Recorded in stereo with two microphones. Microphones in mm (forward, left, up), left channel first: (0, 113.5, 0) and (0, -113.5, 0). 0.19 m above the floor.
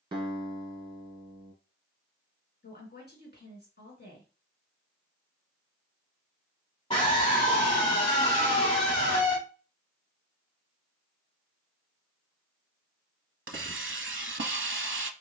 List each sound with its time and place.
0.1 s a guitar: 20° right (ahead or behind), 1.2 m
2.6 s a woman speaking: 45° left (ahead or behind), 2.5 m
6.9 s a scream: 25° left (ahead or behind), 1.7 m
13.5 s a hiss: 60° right (ahead or behind), 0.6 m